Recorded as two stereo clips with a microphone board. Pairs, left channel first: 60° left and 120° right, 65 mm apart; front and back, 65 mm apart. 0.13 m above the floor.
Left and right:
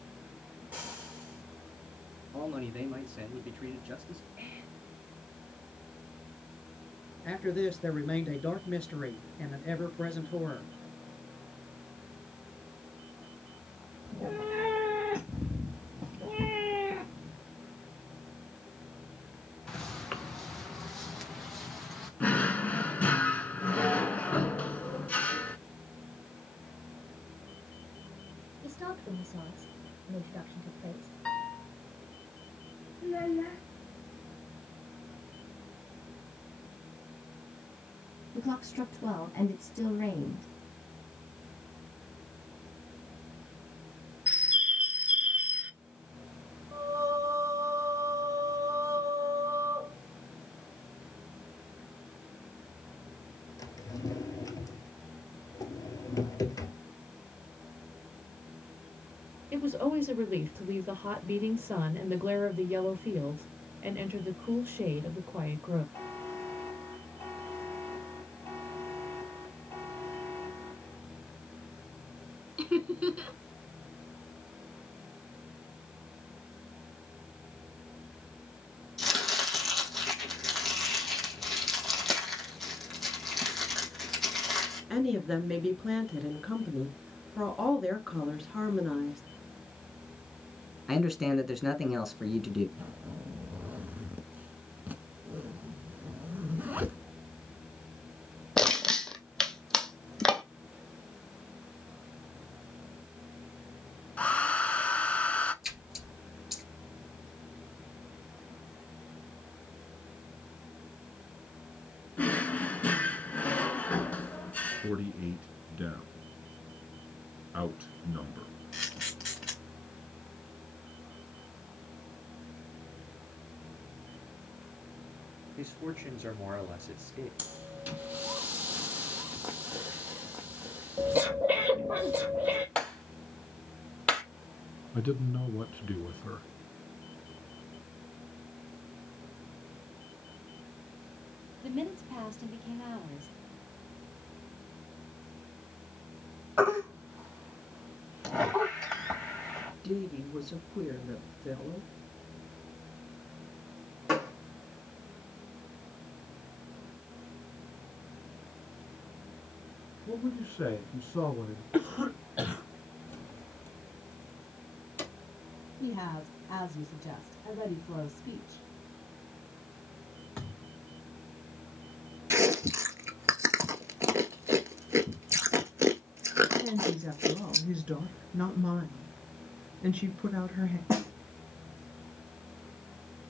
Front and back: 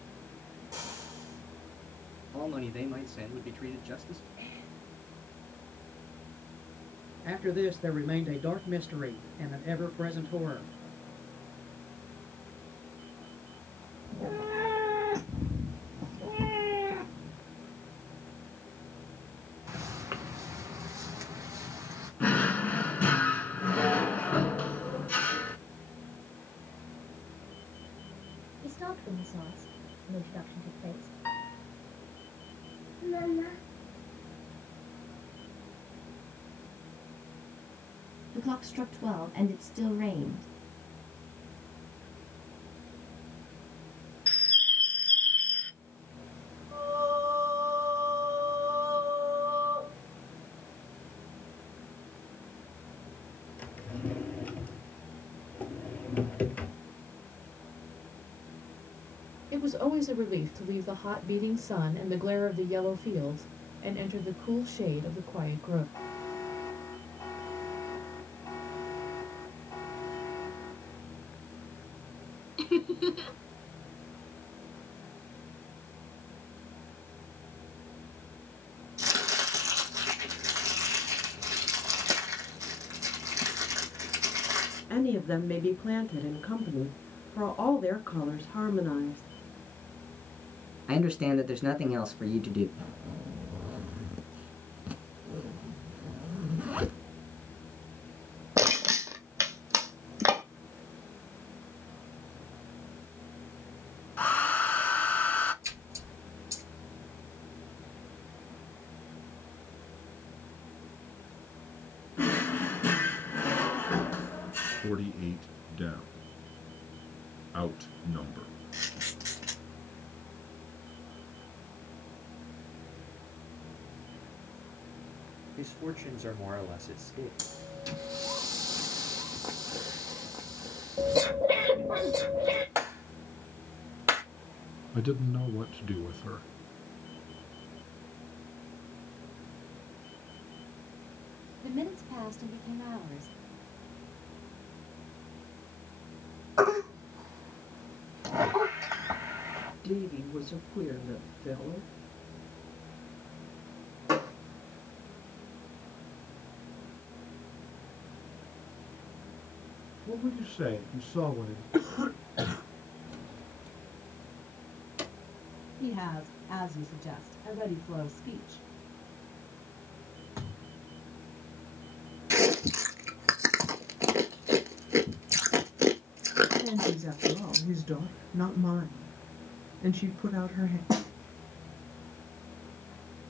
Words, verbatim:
All money they might send would be treated just as cash. After this, there remained a dark mystery and an ever-present horror. He stopped when he saw us. An introduction took place. Mama. The clock struck twelve, and it still rained. It was always a relief to leave the hot beating sun and the glare of the yellow fields and enter the cool shade of the quiet grove. Any of them may be planted in company, for all their colors harmonize. I understand that there's nothing else for you to do. forty-eight down. Outnumbered. His fortunes are more or less at stake. I didn't know what to do with her. The minutes passed and became hours. Davy was a queer little fellow. What would you say if you saw one of him? He has, as you suggest, a ready flow of speech. And he's, after all, his daughter, not mine. And she put out her hand.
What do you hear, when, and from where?
0.7 s frying: 175° left, 3 m
2.3 s a man speaking: 125° right, 1.5 m
4.4 s whispering: 175° left, 2.5 m
7.2 s a man speaking: 125° left, 2 m
14.1 s a cat meowing: 175° left, 1.7 m
19.7 s footsteps: 140° left, 2 m; by 22.1 s 150° left, 3.5 m
22.2 s a drawer: 25° left, 0.7 m
28.6 s a woman speaking: 160° right, 2 m
31.2 s a piano: straight ahead, 0.9 m
33.0 s a child speaking: straight ahead, 1.4 m
38.3 s a woman speaking: 105° left, 3 m
44.3 s a bird: 60° right, 0.5 m
46.7 s singing: 150° right, 1.5 m
53.6 s a drawer: 60° left, 1.0 m
59.5 s a woman speaking: 175° right, 2.5 m
65.9 s a buzzer: 15° left, 1.8 m
72.6 s laughter: 75° right, 1.4 m
79.0 s chopping: 145° left, 3 m
84.9 s a woman speaking: 35° right, 1.7 m
90.9 s a man speaking: 165° left, 1.0 m
92.8 s a zipper: 145° right, 0.9 m
98.6 s crushing: 140° left, 1.0 m
104.2 s a hair dryer: 20° left, 0.7 m
105.6 s a splash: 160° left, 2.0 m
112.2 s a drawer: 15° left, 0.6 m
114.8 s a man speaking: 105° right, 1.1 m
118.7 s a camera shutter: 150° left, 4.5 m
125.6 s a man speaking: 175° right, 1.8 m
127.4 s breathing: straight behind, 1.4 m
132.8 s a clap: 135° left, 4 m
134.9 s a man speaking: 45° left, 1.1 m
141.6 s a woman speaking: 165° left, 3 m
146.6 s a baby crying: straight behind, 3 m
148.2 s a squeak: 140° left, 4.5 m
149.8 s a woman speaking: 25° right, 1.7 m
154.1 s a gunshot: 160° left, 3.5 m
160.1 s a man speaking: 65° left, 1.7 m
161.7 s a cough: 170° left, 4.5 m
163.1 s keys jangling: 120° left, 2.5 m
165.8 s a woman speaking: 35° left, 3 m
170.4 s a thud: 140° left, 3.5 m
172.3 s chewing: 155° right, 0.9 m
176.6 s a woman speaking: straight behind, 1.5 m
180.9 s a snare drum: 170° right, 2.5 m